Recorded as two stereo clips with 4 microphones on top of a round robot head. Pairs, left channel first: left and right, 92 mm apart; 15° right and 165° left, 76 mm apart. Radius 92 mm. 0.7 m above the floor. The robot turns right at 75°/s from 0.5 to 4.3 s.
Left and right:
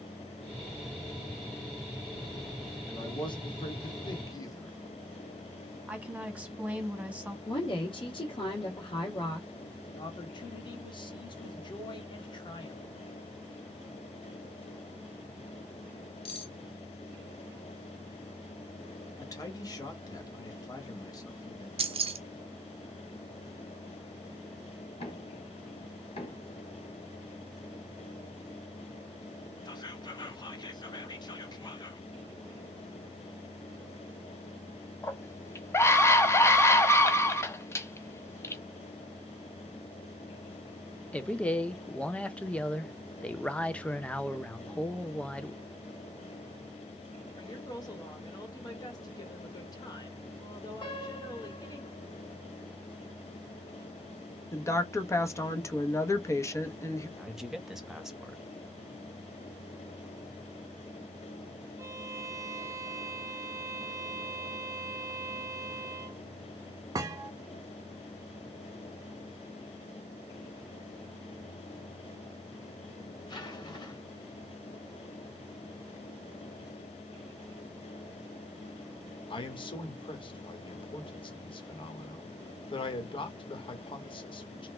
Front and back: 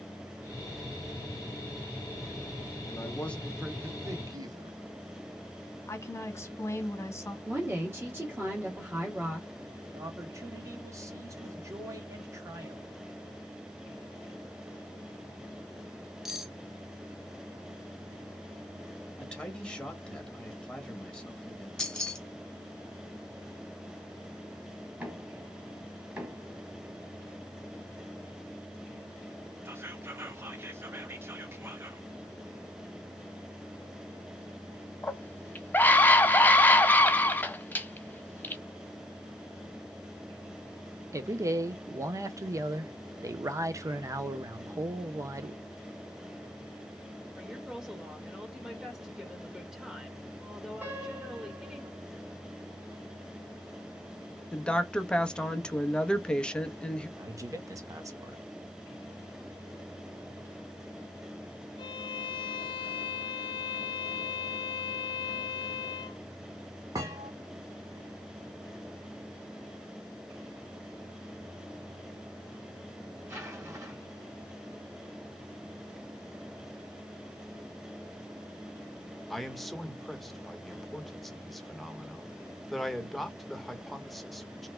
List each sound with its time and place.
2.9 s a man speaking: 30° left, 1.1 m; by 4.8 s 135° left, 1.1 m
5.9 s a woman speaking: 25° right, 1.3 m
7.5 s a woman speaking: 105° left, 1.3 m
9.8 s a man speaking: 120° left, 1.5 m
16.2 s cutlery clinking: 80° left, 0.8 m
19.2 s a man speaking: 60° left, 1.3 m
21.8 s keys jangling: 95° right, 0.6 m
25.0 s knocking: 95° left, 1.7 m
29.6 s whispering: 115° left, 1.1 m
35.0 s a scream: 40° left, 0.9 m
41.1 s a man speaking: 160° left, 0.7 m
47.4 s a woman speaking: 85° left, 1.5 m
50.8 s a piano: 105° left, 2.5 m
54.5 s a woman speaking: 55° left, 0.8 m
57.2 s a man speaking: 175° right, 1.0 m
61.8 s a violin: 25° right, 0.7 m
67.0 s a thud: 140° right, 0.5 m
73.3 s a zipper: 120° left, 2 m
79.3 s a man speaking: 75° left, 1.0 m